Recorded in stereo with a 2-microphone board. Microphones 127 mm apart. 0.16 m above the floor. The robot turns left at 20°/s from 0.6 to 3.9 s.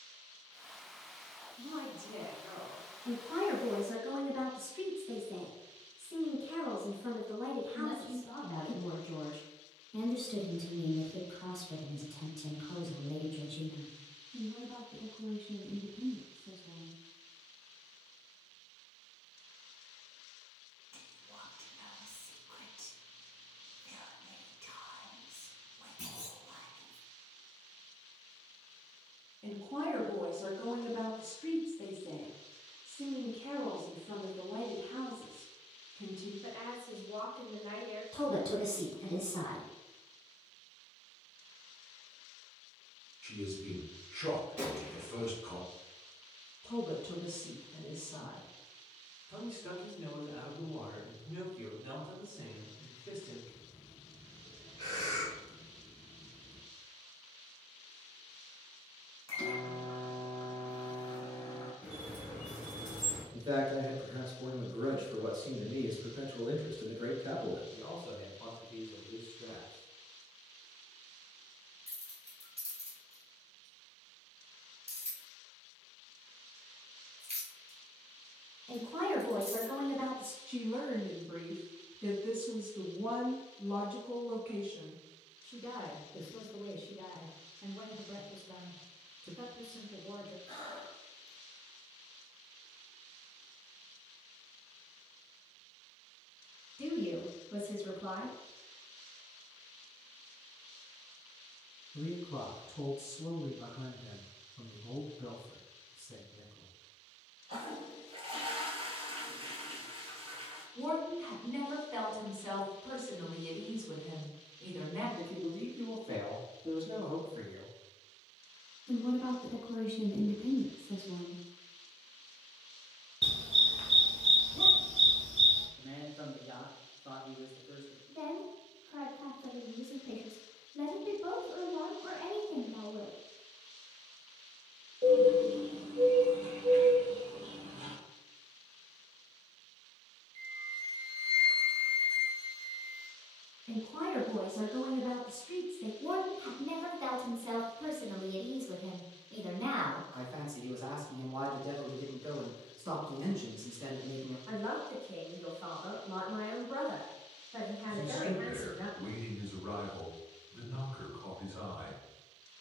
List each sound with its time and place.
1.6 s a woman speaking: 40° right (ahead or behind), 1.3 m; by 2.9 s 35° right (ahead or behind), 1.3 m
3.0 s a woman speaking: 10° right (ahead or behind), 1.3 m; by 8.7 s 20° right (ahead or behind), 1.3 m
7.7 s a woman speaking: 30° left (ahead or behind), 1.3 m
9.9 s a woman speaking: centre (ahead or behind), 1.2 m
14.3 s a woman speaking: 10° right (ahead or behind), 1.5 m
20.9 s whispering: 25° right (ahead or behind), 1.3 m
26.0 s a clunk: 30° right (ahead or behind), 1.8 m
29.4 s a woman speaking: 45° right (ahead or behind), 1.8 m
36.4 s a woman speaking: 40° right (ahead or behind), 1.4 m
38.1 s a woman speaking: 30° left (ahead or behind), 1.2 m
43.2 s a man speaking: centre (ahead or behind), 1.5 m
44.6 s a gunshot: 20° right (ahead or behind), 1.6 m
46.6 s a woman speaking: 20° left (ahead or behind), 1.5 m
49.3 s a man speaking: 15° right (ahead or behind), 1.6 m
53.5 s breathing: 30° left (ahead or behind), 0.9 m
59.3 s a microwave: 25° left (ahead or behind), 1.1 m
61.8 s a squeak: 5° right (ahead or behind), 1.5 m
63.3 s a man speaking: 35° right (ahead or behind), 1.4 m
67.7 s a man speaking: 10° left (ahead or behind), 1.4 m
71.9 s keys jangling: 55° right (ahead or behind), 1.6 m
78.7 s a woman speaking: 15° right (ahead or behind), 1.3 m
80.5 s a woman speaking: 10° right (ahead or behind), 1.5 m
85.4 s a woman speaking: 30° right (ahead or behind), 1.4 m
90.5 s breathing: 30° left (ahead or behind), 0.7 m
96.8 s a woman speaking: 20° right (ahead or behind), 1.4 m
101.9 s a man speaking: 25° left (ahead or behind), 1.3 m
107.5 s a toilet flushing: 50° right (ahead or behind), 0.6 m
110.8 s a woman speaking: 10° right (ahead or behind), 1.6 m
115.2 s a man speaking: 45° right (ahead or behind), 1.5 m
118.9 s a woman speaking: 25° right (ahead or behind), 1.1 m
123.2 s a dog barking: 55° left (ahead or behind), 0.9 m
125.8 s a man speaking: 50° right (ahead or behind), 1.7 m
128.1 s a woman speaking: 25° right (ahead or behind), 1.4 m
135.0 s a bird: 80° right, 1.0 m
140.3 s a flute: 45° right (ahead or behind), 0.6 m
143.7 s a woman speaking: 10° right (ahead or behind), 1.4 m
146.0 s a woman speaking: 30° right (ahead or behind), 1.3 m
150.1 s a man speaking: 30° right (ahead or behind), 1.2 m
154.5 s a man speaking: 20° right (ahead or behind), 1.5 m
157.9 s a man speaking: 15° right (ahead or behind), 1.9 m